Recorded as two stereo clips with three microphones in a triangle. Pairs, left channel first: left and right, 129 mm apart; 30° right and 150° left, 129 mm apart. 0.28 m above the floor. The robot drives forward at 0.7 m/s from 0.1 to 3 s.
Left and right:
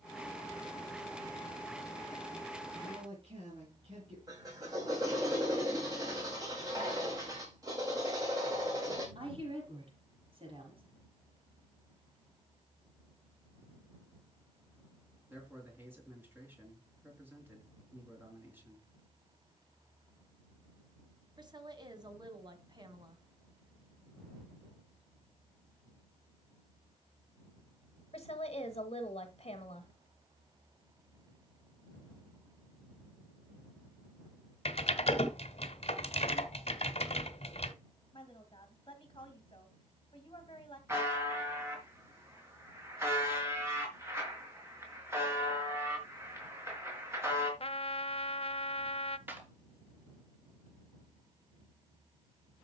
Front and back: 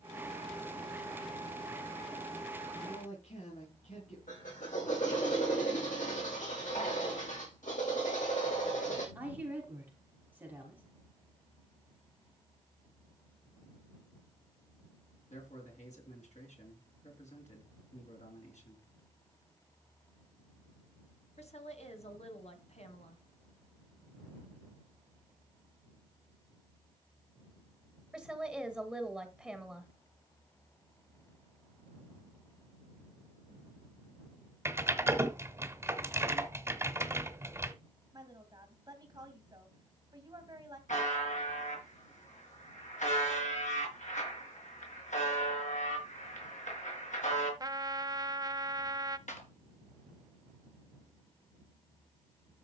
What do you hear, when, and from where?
2.8 s a man speaking: 45° right, 5.5 m
4.3 s a drill: 30° right, 8 m
9.2 s a woman speaking: 135° right, 6.5 m
15.3 s a man speaking: 15° right, 4.5 m
21.4 s a woman speaking: 40° right, 2.5 m
28.1 s a woman speaking: 60° left, 1.5 m
34.6 s typing on a keyboard: 85° left, 1.3 m
38.1 s a woman speaking: 110° left, 1.9 m
40.9 s a buzzer: 20° right, 4.5 m
47.6 s a trumpet: 100° left, 0.5 m
49.3 s a clap: 15° right, 3.5 m